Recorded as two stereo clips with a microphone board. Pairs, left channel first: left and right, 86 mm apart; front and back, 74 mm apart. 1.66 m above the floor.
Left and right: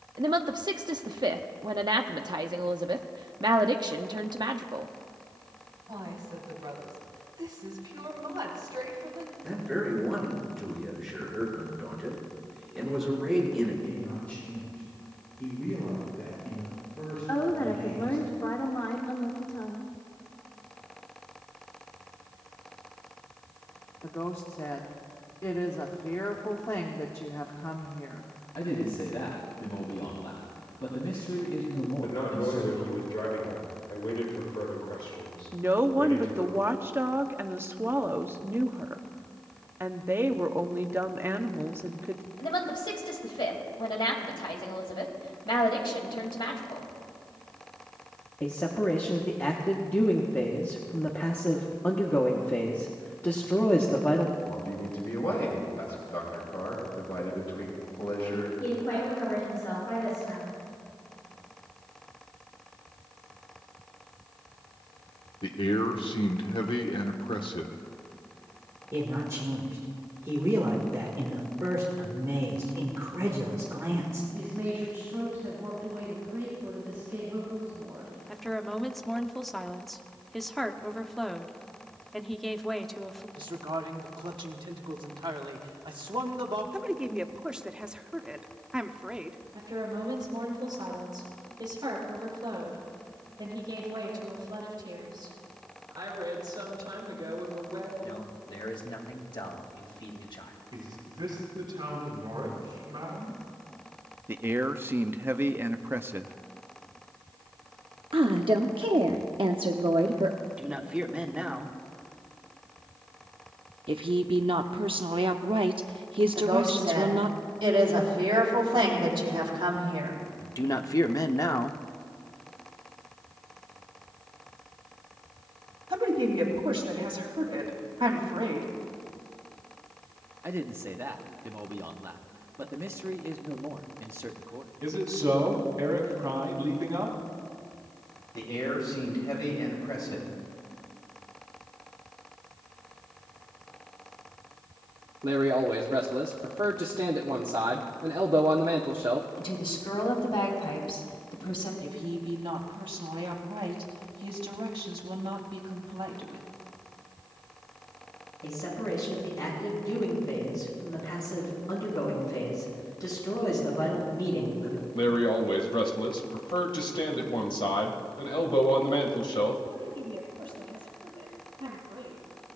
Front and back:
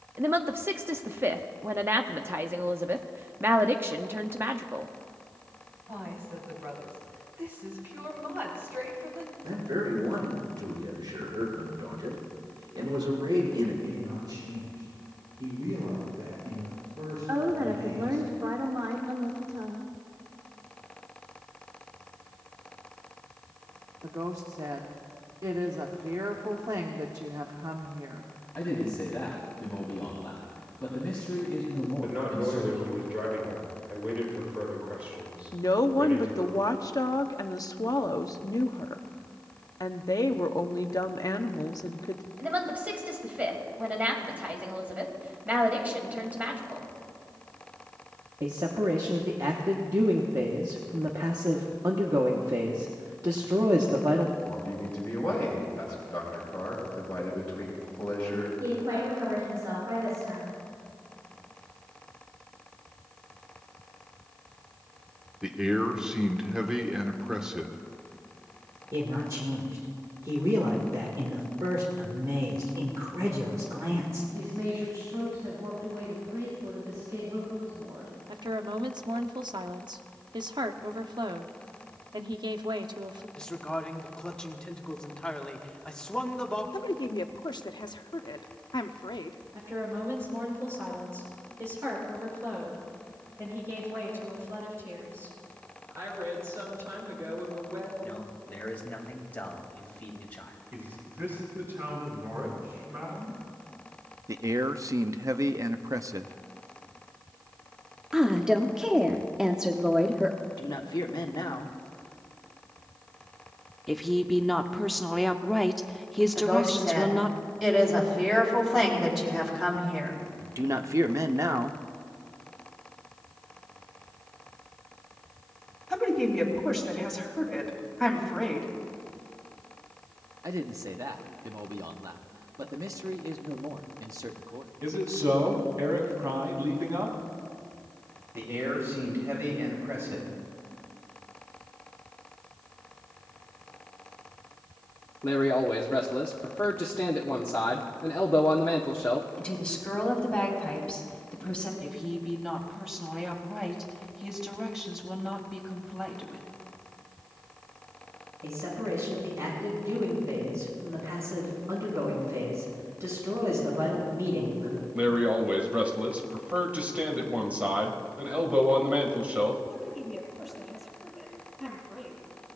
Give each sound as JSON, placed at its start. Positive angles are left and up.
{"t": 0.2, "sound": "a woman speaking", "azimuth_deg": -120, "distance_m": 0.6}
{"t": 5.9, "sound": "a woman speaking", "azimuth_deg": -120, "distance_m": 4.0}
{"t": 9.4, "sound": "a man speaking", "azimuth_deg": 180, "distance_m": 5.5}
{"t": 13.8, "sound": "a man speaking", "azimuth_deg": 165, "distance_m": 6.0}
{"t": 17.3, "sound": "a woman speaking", "azimuth_deg": 140, "distance_m": 1.2}
{"t": 24.0, "sound": "a woman speaking", "azimuth_deg": 150, "distance_m": 1.0}
{"t": 28.6, "sound": "a man speaking", "azimuth_deg": 70, "distance_m": 3.0}
{"t": 32.0, "sound": "a man speaking", "azimuth_deg": 110, "distance_m": 7.5}
{"t": 35.5, "sound": "a woman speaking", "azimuth_deg": -30, "distance_m": 0.8}
{"t": 42.4, "sound": "a woman speaking", "azimuth_deg": 115, "distance_m": 2.5}
{"t": 48.4, "sound": "a man speaking", "azimuth_deg": 155, "distance_m": 1.1}
{"t": 54.4, "sound": "a man speaking", "azimuth_deg": 70, "distance_m": 3.5}
{"t": 58.6, "sound": "a woman speaking", "azimuth_deg": 140, "distance_m": 7.0}
{"t": 65.4, "sound": "a man speaking", "azimuth_deg": 100, "distance_m": 1.3}
{"t": 68.9, "sound": "a man speaking", "azimuth_deg": -140, "distance_m": 2.0}
{"t": 74.3, "sound": "a man speaking", "azimuth_deg": -150, "distance_m": 4.0}
{"t": 78.3, "sound": "a woman speaking", "azimuth_deg": 180, "distance_m": 0.8}
{"t": 83.4, "sound": "a man speaking", "azimuth_deg": -75, "distance_m": 1.5}
{"t": 86.7, "sound": "a woman speaking", "azimuth_deg": -10, "distance_m": 0.7}
{"t": 89.5, "sound": "a woman speaking", "azimuth_deg": -125, "distance_m": 6.5}
{"t": 95.9, "sound": "a woman speaking", "azimuth_deg": -130, "distance_m": 7.5}
{"t": 98.0, "sound": "a man speaking", "azimuth_deg": 70, "distance_m": 2.5}
{"t": 100.7, "sound": "a man speaking", "azimuth_deg": -120, "distance_m": 6.0}
{"t": 104.3, "sound": "a man speaking", "azimuth_deg": -150, "distance_m": 0.5}
{"t": 108.1, "sound": "a woman speaking", "azimuth_deg": -100, "distance_m": 0.8}
{"t": 110.4, "sound": "a man speaking", "azimuth_deg": -15, "distance_m": 1.2}
{"t": 113.9, "sound": "a woman speaking", "azimuth_deg": -90, "distance_m": 0.6}
{"t": 116.3, "sound": "a woman speaking", "azimuth_deg": -95, "distance_m": 3.5}
{"t": 120.4, "sound": "a man speaking", "azimuth_deg": 140, "distance_m": 0.8}
{"t": 125.9, "sound": "a woman speaking", "azimuth_deg": -85, "distance_m": 3.0}
{"t": 130.4, "sound": "a man speaking", "azimuth_deg": -145, "distance_m": 1.0}
{"t": 134.8, "sound": "a man speaking", "azimuth_deg": -135, "distance_m": 2.5}
{"t": 138.3, "sound": "a man speaking", "azimuth_deg": 130, "distance_m": 3.5}
{"t": 145.2, "sound": "a man speaking", "azimuth_deg": -60, "distance_m": 1.1}
{"t": 149.4, "sound": "a woman speaking", "azimuth_deg": 75, "distance_m": 3.0}
{"t": 151.8, "sound": "a woman speaking", "azimuth_deg": -95, "distance_m": 2.5}
{"t": 158.4, "sound": "a man speaking", "azimuth_deg": 135, "distance_m": 6.5}
{"t": 164.9, "sound": "a man speaking", "azimuth_deg": 110, "distance_m": 2.0}
{"t": 169.7, "sound": "a woman speaking", "azimuth_deg": -90, "distance_m": 7.0}